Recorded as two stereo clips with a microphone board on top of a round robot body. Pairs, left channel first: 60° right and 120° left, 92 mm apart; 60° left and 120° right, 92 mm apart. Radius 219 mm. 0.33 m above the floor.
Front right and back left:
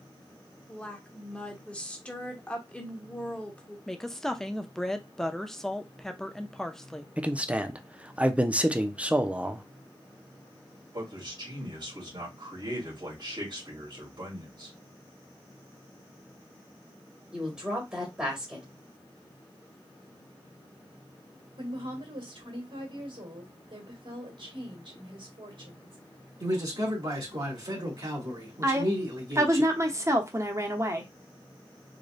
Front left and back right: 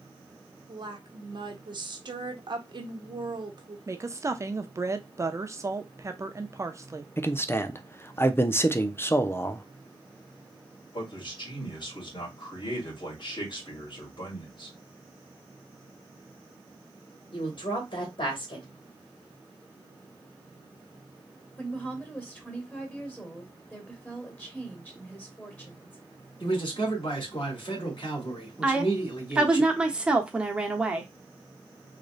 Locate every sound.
0.7 s a woman speaking: 135° right, 1.2 m
3.9 s a woman speaking: 140° right, 0.9 m
7.2 s a man speaking: 65° left, 0.8 m
10.9 s a man speaking: 85° left, 2.5 m
17.3 s a woman speaking: 40° left, 1.9 m
21.6 s a woman speaking: 130° left, 2.5 m
26.4 s a man speaking: 90° left, 3 m
28.6 s a woman speaking: 165° left, 1.4 m